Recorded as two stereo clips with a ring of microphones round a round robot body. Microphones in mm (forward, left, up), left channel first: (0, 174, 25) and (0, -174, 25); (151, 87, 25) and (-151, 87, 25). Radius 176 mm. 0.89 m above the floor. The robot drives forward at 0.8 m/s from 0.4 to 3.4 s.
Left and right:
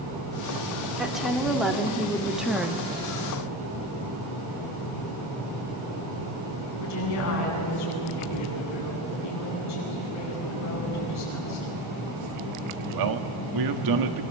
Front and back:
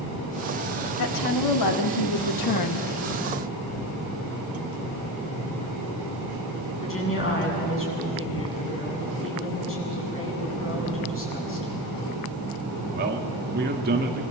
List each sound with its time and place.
1.0 s a woman speaking: straight ahead, 3 m
6.8 s a woman speaking: 45° left, 9 m
12.9 s a man speaking: 115° right, 1.7 m